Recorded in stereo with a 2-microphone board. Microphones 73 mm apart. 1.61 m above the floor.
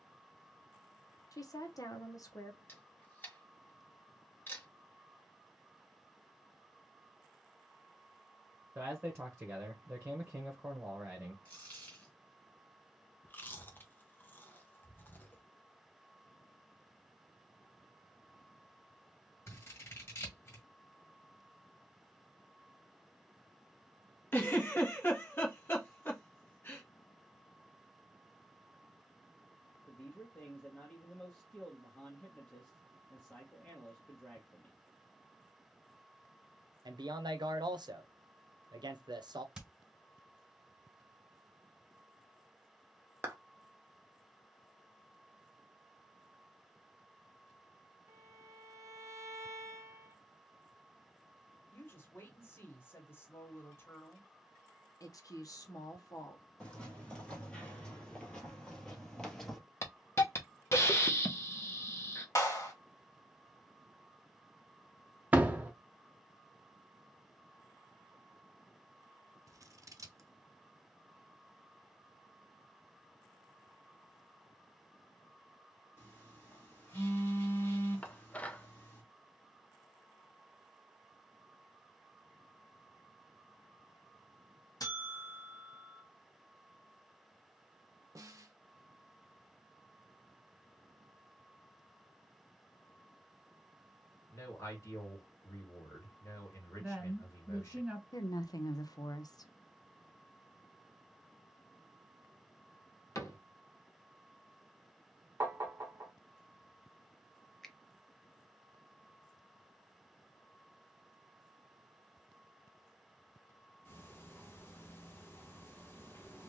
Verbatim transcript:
She sat down on the square So as they talked together, there came a king of Cornwall riding. But these were things that not even the most skilled Mahan hypnotist and psychoanalyst could drag from me. And be on thy guard also, against the assault. You just wait and see, said the slow little turtle. Excuse small fault. No ideal reward, no enrichment then, of emotion. Up they're nothing of the forest.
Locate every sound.
1.3 s a woman speaking: 55° left (ahead or behind), 0.9 m
2.7 s a camera shutter: 25° left (ahead or behind), 1.8 m
8.8 s a man speaking: 20° right (ahead or behind), 1.1 m
11.4 s a dropped coin: 20° left (ahead or behind), 2.5 m
13.2 s chewing: 25° left (ahead or behind), 0.7 m
19.5 s scissors: 35° left (ahead or behind), 1.7 m
24.3 s a giggle: 30° left (ahead or behind), 1.2 m
29.9 s a man speaking: 20° left (ahead or behind), 1.1 m
36.9 s a man speaking: 75° right (ahead or behind), 0.7 m
39.5 s hammering: 10° right (ahead or behind), 2 m
43.2 s a clap: 35° right (ahead or behind), 1.0 m
48.1 s a violin: 45° right (ahead or behind), 0.7 m
51.7 s a woman speaking: 30° left (ahead or behind), 1.5 m
55.0 s a woman speaking: 55° left (ahead or behind), 0.9 m
56.6 s footsteps: 15° left (ahead or behind), 1.9 m; by 59.6 s 10° left (ahead or behind), 1.7 m
59.8 s a hiss: 35° left (ahead or behind), 0.9 m
62.4 s a clap: 45° left (ahead or behind), 2 m
65.3 s a door slam: 20° right (ahead or behind), 0.7 m
69.5 s scissors: 45° right (ahead or behind), 0.6 m
76.0 s a phone buzzing: 30° left (ahead or behind), 1.5 m
78.0 s dishes clattering: 20° left (ahead or behind), 0.5 m
84.8 s a buzzer: 55° left (ahead or behind), 1.8 m
88.2 s a snare drum: 50° right (ahead or behind), 0.9 m
94.3 s a man speaking: 50° left (ahead or behind), 1.9 m
96.8 s a woman speaking: 10° right (ahead or behind), 1.9 m
98.1 s a woman speaking: 60° left (ahead or behind), 0.5 m
103.2 s a cupboard door: 45° left (ahead or behind), 0.9 m
105.4 s tapping: 40° right (ahead or behind), 1.1 m
107.6 s a finger snap: 5° left (ahead or behind), 0.6 m
113.8 s ticking: 30° left (ahead or behind), 0.9 m